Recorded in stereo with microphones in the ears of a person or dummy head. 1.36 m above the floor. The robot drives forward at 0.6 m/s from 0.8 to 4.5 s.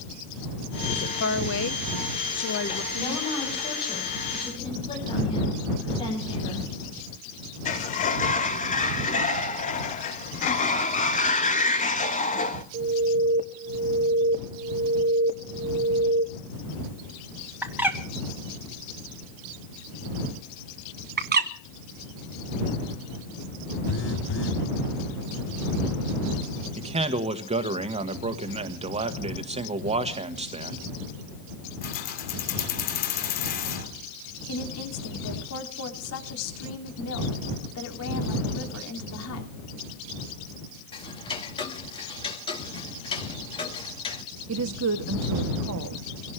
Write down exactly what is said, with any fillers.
Is it far away? Shall I look? No amount of torture should inflict on him Ben Cameron. The candle was guttering on a broken and dilapidated single wash hand stand. In an instant, there poured forth such a stream of milk that it ran like a river into the hut. It is good until recalled.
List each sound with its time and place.
0.9 s a woman speaking: 40° left (ahead or behind), 0.9 m; by 2.8 s 50° left (ahead or behind), 0.8 m
2.9 s a woman speaking: 25° left (ahead or behind), 10 m; by 6.7 s 30° left (ahead or behind), 9 m
7.7 s a sliding door: 45° left (ahead or behind), 1.2 m
12.7 s an alarm: 40° right (ahead or behind), 1.4 m
17.6 s a bird: 10° right (ahead or behind), 1.6 m
21.2 s a bird: 50° right (ahead or behind), 1.1 m
23.9 s a phone buzzing: 55° left (ahead or behind), 0.5 m
26.8 s a man speaking: 30° right (ahead or behind), 1.6 m
31.8 s keys jangling: 55° left (ahead or behind), 2.5 m
34.5 s a woman speaking: 85° left, 3 m
40.9 s ticking: 30° left (ahead or behind), 1.8 m
44.5 s a woman speaking: 80° right, 0.6 m